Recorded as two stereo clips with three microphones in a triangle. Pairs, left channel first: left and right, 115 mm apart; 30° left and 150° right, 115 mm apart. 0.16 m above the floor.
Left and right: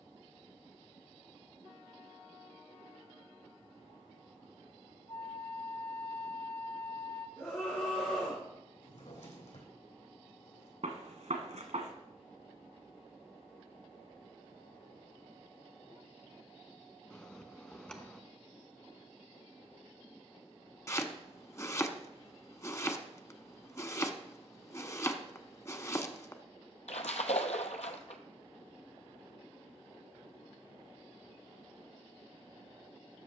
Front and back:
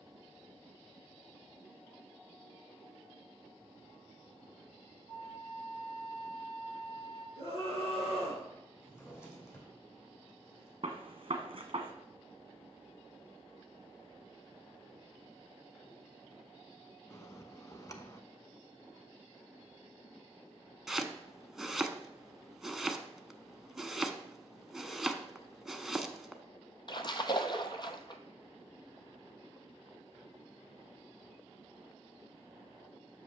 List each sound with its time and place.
5.1 s a flute: 55° left, 2 m
7.4 s a scream: 20° left, 2.5 m
8.8 s a drawer: 95° left, 3 m
10.8 s a gunshot: 110° right, 1.6 m
17.1 s a bell: 15° left, 0.9 m
20.9 s chopping: 125° left, 0.6 m
26.9 s a splash: 75° left, 0.8 m